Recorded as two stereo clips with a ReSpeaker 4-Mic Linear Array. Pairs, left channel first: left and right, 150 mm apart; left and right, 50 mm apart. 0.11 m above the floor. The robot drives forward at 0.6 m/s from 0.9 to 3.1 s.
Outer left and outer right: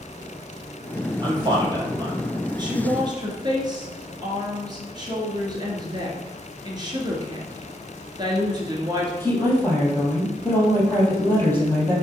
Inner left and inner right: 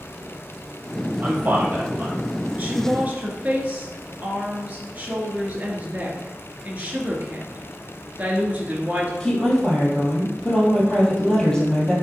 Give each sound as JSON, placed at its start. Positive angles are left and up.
{"t": 1.2, "sound": "a man speaking", "side_deg": -35, "distance_m": 3.5}
{"t": 2.6, "sound": "a woman speaking", "side_deg": -30, "distance_m": 2.0}
{"t": 9.2, "sound": "a woman speaking", "side_deg": 15, "distance_m": 3.0}